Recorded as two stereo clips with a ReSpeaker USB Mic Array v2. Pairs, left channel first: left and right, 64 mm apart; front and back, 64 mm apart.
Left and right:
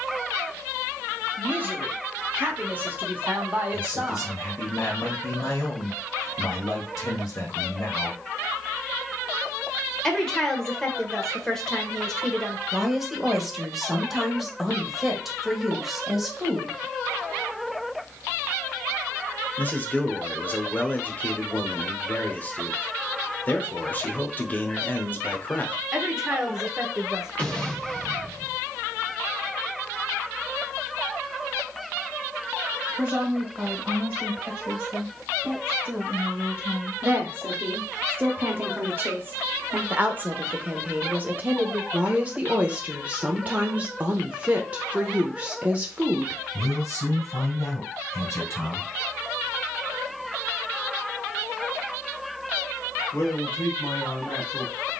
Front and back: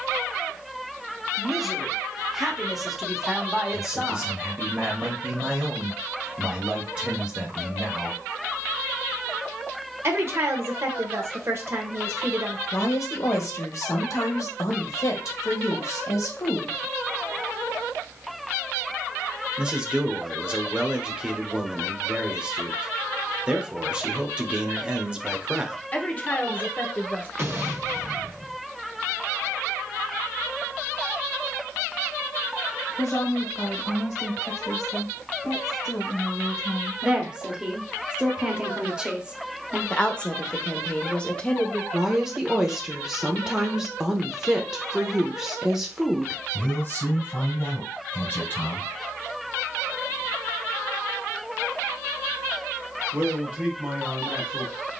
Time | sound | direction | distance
1.4 | a man speaking | 95° right | 1.3 m
3.7 | a man speaking | 115° left | 1.6 m
10.0 | a woman speaking | 170° left | 1.3 m
12.7 | a woman speaking | 5° right | 1.5 m
19.6 | a man speaking | 120° left | 0.9 m
25.9 | a woman speaking | 20° right | 0.9 m
27.4 | an explosion | 150° left | 1.6 m
33.0 | a woman speaking | 35° right | 1.7 m
37.0 | a woman speaking | 115° right | 1.3 m
39.9 | a woman speaking | 60° right | 0.9 m
41.9 | a woman speaking | 110° right | 0.8 m
46.5 | a man speaking | 50° left | 3 m
53.1 | a man speaking | 130° left | 1.5 m